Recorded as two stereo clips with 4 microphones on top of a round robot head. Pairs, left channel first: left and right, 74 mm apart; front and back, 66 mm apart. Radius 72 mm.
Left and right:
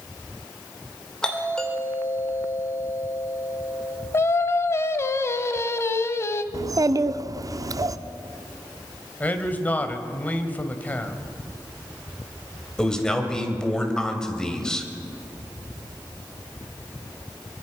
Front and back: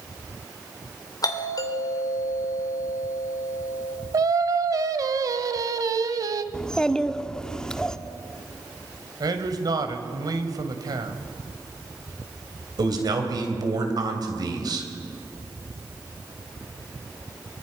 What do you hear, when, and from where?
1.2 s a doorbell: 10° left, 2.5 m
4.1 s singing: 145° left, 1.2 m
6.5 s a child speaking: 80° right, 1.0 m
9.2 s a man speaking: 160° left, 2.5 m
12.8 s a man speaking: 170° left, 3.5 m